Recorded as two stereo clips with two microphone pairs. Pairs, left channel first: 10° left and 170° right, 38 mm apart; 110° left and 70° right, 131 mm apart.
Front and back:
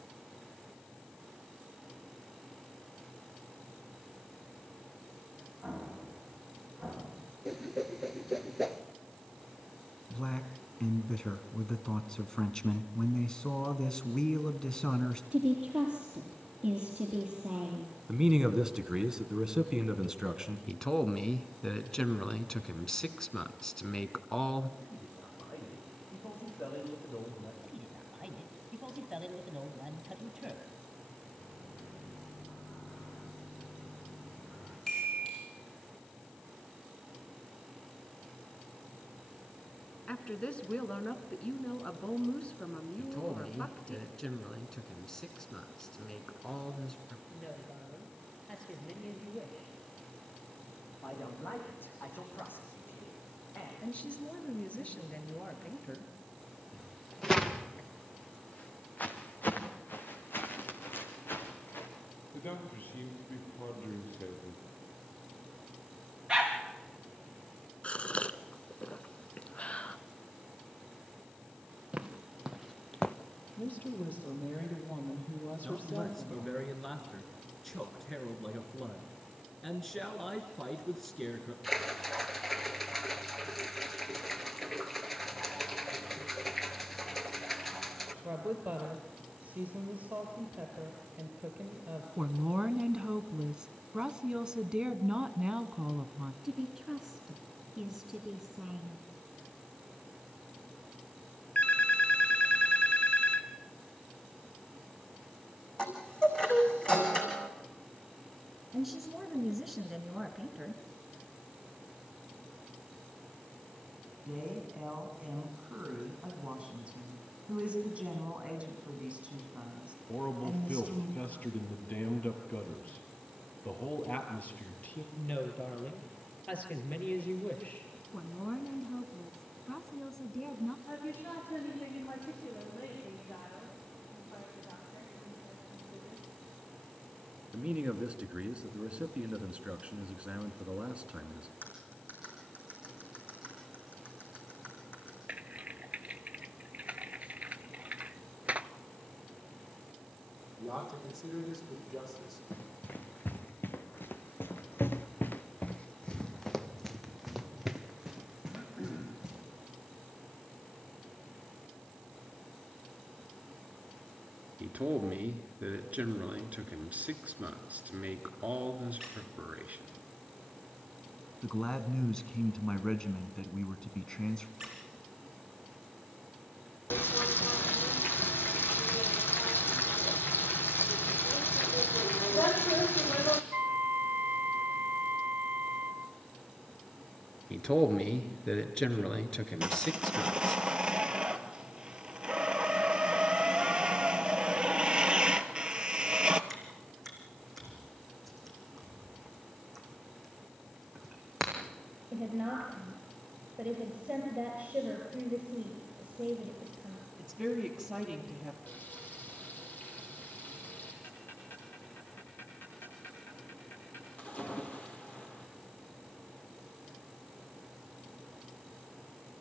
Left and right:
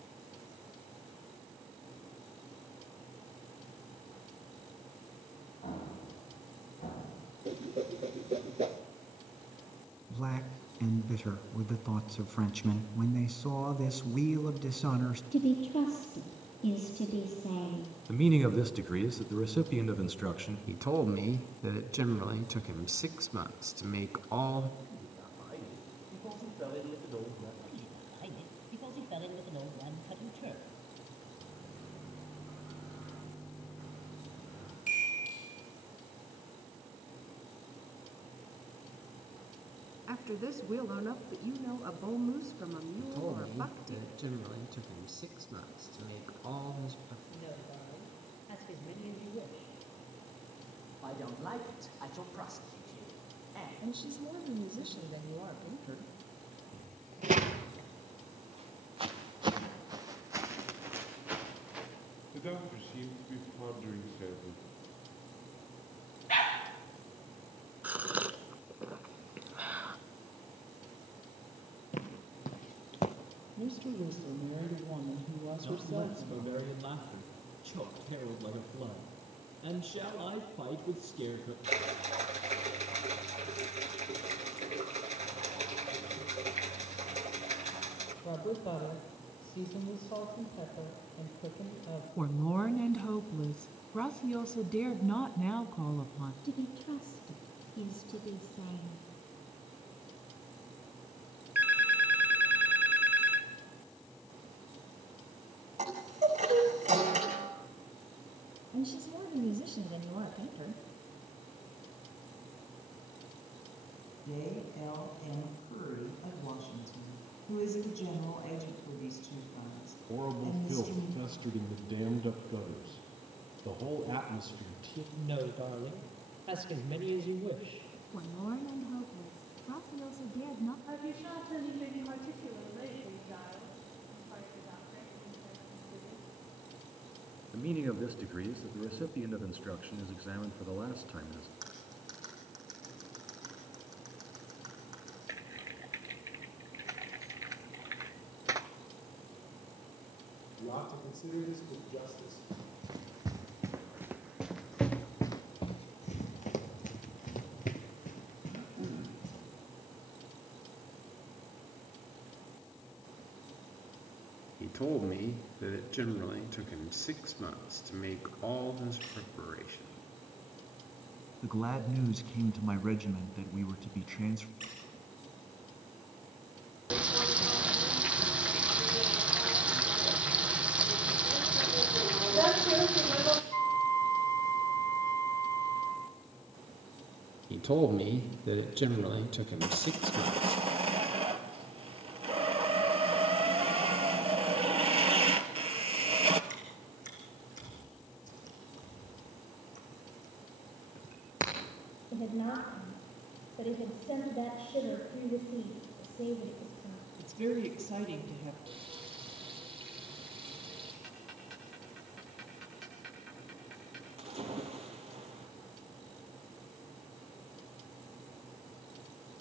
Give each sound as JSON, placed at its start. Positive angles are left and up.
{"t": 5.6, "sound": "an explosion", "azimuth_deg": 110, "distance_m": 8.0}
{"t": 7.5, "sound": "a whoosh", "azimuth_deg": -85, "distance_m": 0.8}
{"t": 10.1, "sound": "a man speaking", "azimuth_deg": 25, "distance_m": 1.0}
{"t": 15.3, "sound": "a woman speaking", "azimuth_deg": 135, "distance_m": 3.5}
{"t": 18.1, "sound": "a man speaking", "azimuth_deg": -155, "distance_m": 1.4}
{"t": 20.7, "sound": "a man speaking", "azimuth_deg": -40, "distance_m": 1.1}
{"t": 24.8, "sound": "a man speaking", "azimuth_deg": 15, "distance_m": 7.5}
{"t": 27.6, "sound": "a man speaking", "azimuth_deg": -95, "distance_m": 3.0}
{"t": 31.4, "sound": "a microwave", "azimuth_deg": 35, "distance_m": 9.0}
{"t": 34.9, "sound": "a chime", "azimuth_deg": 100, "distance_m": 8.5}
{"t": 40.1, "sound": "a woman speaking", "azimuth_deg": -20, "distance_m": 1.5}
{"t": 43.0, "sound": "a man speaking", "azimuth_deg": -50, "distance_m": 1.5}
{"t": 47.3, "sound": "a woman speaking", "azimuth_deg": 85, "distance_m": 3.0}
{"t": 51.0, "sound": "a man speaking", "azimuth_deg": 20, "distance_m": 6.0}
{"t": 53.8, "sound": "a woman speaking", "azimuth_deg": -30, "distance_m": 2.5}
{"t": 56.7, "sound": "footsteps", "azimuth_deg": -65, "distance_m": 3.5}
{"t": 62.3, "sound": "a man speaking", "azimuth_deg": 35, "distance_m": 4.0}
{"t": 66.3, "sound": "a dog barking", "azimuth_deg": 120, "distance_m": 5.5}
{"t": 67.8, "sound": "a gasp", "azimuth_deg": 0, "distance_m": 0.7}
{"t": 71.9, "sound": "footsteps", "azimuth_deg": 130, "distance_m": 2.0}
{"t": 73.6, "sound": "a woman speaking", "azimuth_deg": -25, "distance_m": 4.5}
{"t": 75.6, "sound": "a man speaking", "azimuth_deg": -65, "distance_m": 2.0}
{"t": 81.6, "sound": "a splash", "azimuth_deg": -70, "distance_m": 1.3}
{"t": 88.2, "sound": "a woman speaking", "azimuth_deg": 155, "distance_m": 3.0}
{"t": 92.2, "sound": "a woman speaking", "azimuth_deg": -175, "distance_m": 1.1}
{"t": 96.4, "sound": "a woman speaking", "azimuth_deg": 125, "distance_m": 1.6}
{"t": 101.5, "sound": "a phone ringing", "azimuth_deg": -5, "distance_m": 1.2}
{"t": 105.8, "sound": "a chime", "azimuth_deg": -45, "distance_m": 4.5}
{"t": 108.7, "sound": "a woman speaking", "azimuth_deg": -85, "distance_m": 2.0}
{"t": 114.3, "sound": "a woman speaking", "azimuth_deg": 135, "distance_m": 6.0}
{"t": 120.1, "sound": "a man speaking", "azimuth_deg": -20, "distance_m": 3.0}
{"t": 125.2, "sound": "a woman speaking", "azimuth_deg": -25, "distance_m": 4.0}
{"t": 128.1, "sound": "a woman speaking", "azimuth_deg": 80, "distance_m": 1.2}
{"t": 130.9, "sound": "a woman speaking", "azimuth_deg": 10, "distance_m": 9.0}
{"t": 137.5, "sound": "a man speaking", "azimuth_deg": -140, "distance_m": 1.7}
{"t": 141.6, "sound": "cutlery clinking", "azimuth_deg": -10, "distance_m": 6.0}
{"t": 145.3, "sound": "typing on a keyboard", "azimuth_deg": -125, "distance_m": 0.6}
{"t": 150.6, "sound": "a man speaking", "azimuth_deg": 105, "distance_m": 7.0}
{"t": 152.5, "sound": "running footsteps", "azimuth_deg": -15, "distance_m": 2.0}
{"t": 158.4, "sound": "throat clearing", "azimuth_deg": -30, "distance_m": 4.5}
{"t": 164.6, "sound": "a man speaking", "azimuth_deg": 175, "distance_m": 2.0}
{"t": 169.0, "sound": "a squeak", "azimuth_deg": 105, "distance_m": 7.5}
{"t": 171.4, "sound": "a man speaking", "azimuth_deg": 10, "distance_m": 1.1}
{"t": 174.6, "sound": "a squeak", "azimuth_deg": 125, "distance_m": 5.5}
{"t": 176.9, "sound": "frying", "azimuth_deg": 10, "distance_m": 1.3}
{"t": 183.5, "sound": "a flute", "azimuth_deg": 175, "distance_m": 0.6}
{"t": 187.5, "sound": "a man speaking", "azimuth_deg": -50, "distance_m": 2.0}
{"t": 189.6, "sound": "sawing", "azimuth_deg": -105, "distance_m": 1.0}
{"t": 196.5, "sound": "chewing", "azimuth_deg": 100, "distance_m": 4.0}
{"t": 202.1, "sound": "a woman speaking", "azimuth_deg": 145, "distance_m": 4.0}
{"t": 207.2, "sound": "a woman speaking", "azimuth_deg": -75, "distance_m": 3.0}
{"t": 208.7, "sound": "frying", "azimuth_deg": -20, "distance_m": 5.5}
{"t": 211.0, "sound": "ticking", "azimuth_deg": 20, "distance_m": 10.0}
{"t": 214.2, "sound": "a splash", "azimuth_deg": -35, "distance_m": 3.5}